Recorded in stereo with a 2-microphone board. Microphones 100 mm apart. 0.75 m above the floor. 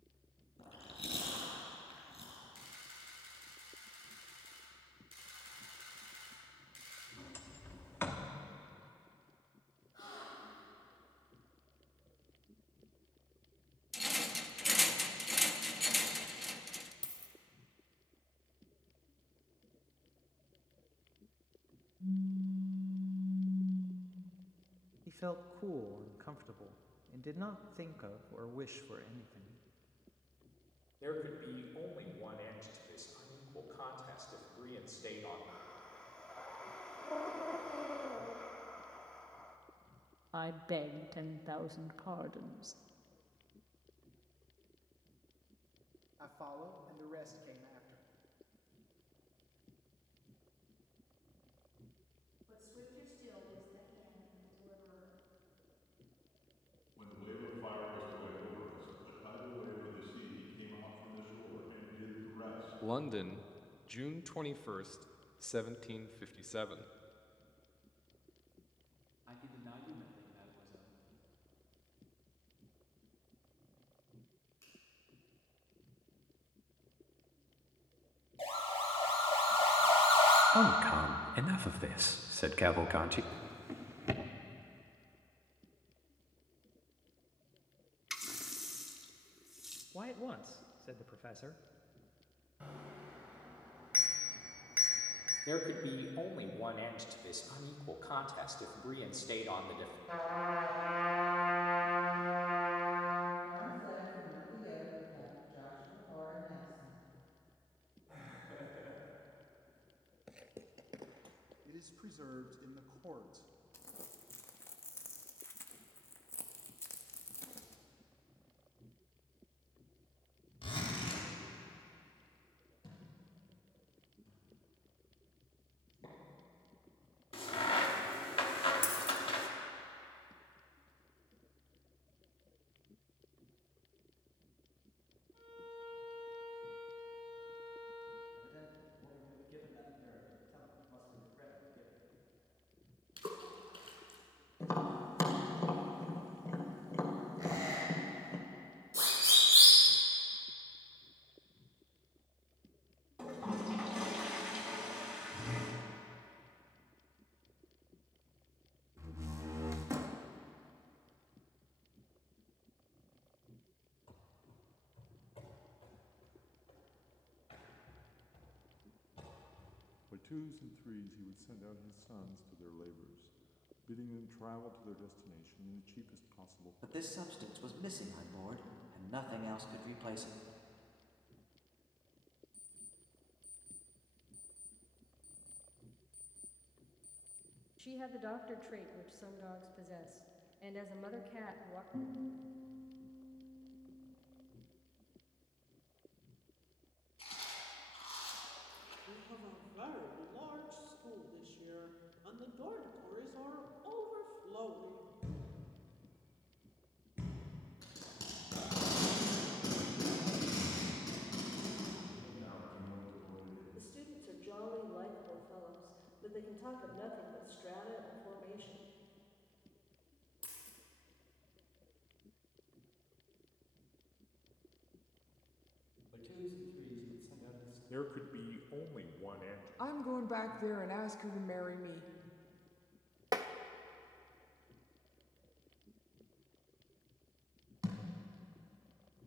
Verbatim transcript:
He felt cool and comfortable, and did not think of or wish for anything. There could be only one end to this unequal contest if Brian stayed on. I beg ten thousand pardons. I followed, and the rest came after. But swifter still was the hand of the deliverer. When the wave of fire was going over us, the tidal wave of the sea came out from the shore and did the rest. London, June twenty-first, seventeen fifty-seven. I can deny you nothing, mademoiselle. Come, come, enough of this, said Cavalcanti. Why at once, said the professor. There could be only one end to this unequal contest if Brian stayed on the def- It is preserved in the court. By twos and threes he would send out his sons to their labors, bidding them travel to their destination in the cheapest possible. But this substance was missing, my lord, and nothing else could replace it. She had the doctor trait which some dogs possess, and as a mother cat walked... Very large school this year, and the dormitories are overflowing. The students are jolly, likable fellows, but they can talk of nothing but strata and formation. By twos and threes would send out his... There could be only one end. I'm going back there and ask her to marry me.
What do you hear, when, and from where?
0.6 s chewing: 85° left, 5.5 m
2.5 s a camera shutter: 65° right (ahead or behind), 5 m
7.2 s a sliding door: 25° left (ahead or behind), 1.2 m
9.9 s a gasp: 40° left (ahead or behind), 5 m
13.9 s a rattle: centre (ahead or behind), 0.7 m
17.0 s a dropped coin: 45° right (ahead or behind), 1.2 m
22.0 s a pop: 70° right (ahead or behind), 1.6 m
25.1 s a man speaking: 30° right (ahead or behind), 0.5 m
31.0 s a man speaking: 35° left (ahead or behind), 2.5 m
35.5 s breathing: 10° left (ahead or behind), 1.1 m
40.3 s a woman speaking: 40° right (ahead or behind), 0.5 m
46.2 s a man speaking: 40° right (ahead or behind), 1.3 m
52.5 s a woman speaking: 35° right (ahead or behind), 6 m
57.0 s a man speaking: 60° left (ahead or behind), 7 m
62.8 s a man speaking: 5° left (ahead or behind), 0.5 m
69.3 s a man speaking: 35° right (ahead or behind), 1.7 m
74.6 s a finger snap: 30° left (ahead or behind), 6.5 m
78.4 s a siren: 75° left (ahead or behind), 4.5 m; by 80.4 s 70° left (ahead or behind), 4 m
80.5 s a man speaking: 20° right (ahead or behind), 0.8 m
83.3 s a drawer: 30° right (ahead or behind), 0.8 m
88.1 s a running tap: 5° right (ahead or behind), 1.1 m
89.9 s a man speaking: 10° left (ahead or behind), 0.5 m
92.6 s a bicycle bell: 15° right (ahead or behind), 3 m
95.5 s a man speaking: 40° left (ahead or behind), 1.3 m
100.1 s a trumpet: centre (ahead or behind), 3 m
103.4 s a woman speaking: 50° left (ahead or behind), 5 m
108.1 s laughter: 5° right (ahead or behind), 7.5 m
110.3 s footsteps: centre (ahead or behind), 0.7 m; by 111.5 s 60° right (ahead or behind), 1.4 m
111.7 s a man speaking: 45° right (ahead or behind), 1.0 m
113.7 s crumpling: 25° left (ahead or behind), 1.1 m
120.6 s a zipper: 70° left (ahead or behind), 3 m
122.8 s a thud: 45° left (ahead or behind), 5.5 m
127.3 s a crack: 65° left (ahead or behind), 1.5 m
128.8 s a dropped coin: 25° left (ahead or behind), 1.4 m
135.3 s a violin: 70° right (ahead or behind), 3 m
138.4 s a man speaking: 30° left (ahead or behind), 4.5 m
143.2 s a splash: 60° right (ahead or behind), 2 m
144.6 s tapping: 30° left (ahead or behind), 1.9 m
147.4 s a squeak: 40° right (ahead or behind), 3.5 m
148.9 s a siren: 30° right (ahead or behind), 7 m
153.2 s a toilet flushing: 15° right (ahead or behind), 3.5 m
159.0 s a door slam: 30° right (ahead or behind), 0.9 m
164.1 s running footsteps: 70° left (ahead or behind), 3 m; by 170.0 s 65° left (ahead or behind), 9 m
170.1 s a man speaking: 25° left (ahead or behind), 0.6 m
176.8 s a man speaking: 55° right (ahead or behind), 1.6 m
182.5 s an alarm clock: 5° left (ahead or behind), 2.5 m
187.8 s a woman speaking: 5° right (ahead or behind), 1.2 m
191.9 s a guitar: 45° right (ahead or behind), 4 m
197.2 s chewing: 80° left, 4.5 m
199.1 s a woman speaking: 75° right (ahead or behind), 1.7 m
205.2 s a thud: 20° right (ahead or behind), 5 m
207.8 s tape being pulled: 40° left (ahead or behind), 5 m
212.1 s a man speaking: 70° left (ahead or behind), 6 m
213.8 s a woman speaking: 15° left (ahead or behind), 2.5 m
220.4 s a dropped coin: 60° right (ahead or behind), 3.5 m
226.1 s a man speaking: 80° left, 4 m
227.9 s a man speaking: 30° left (ahead or behind), 1.0 m
229.8 s a woman speaking: 35° left (ahead or behind), 0.9 m
233.3 s tapping: 40° right (ahead or behind), 0.7 m
237.8 s a thud: 40° right (ahead or behind), 2 m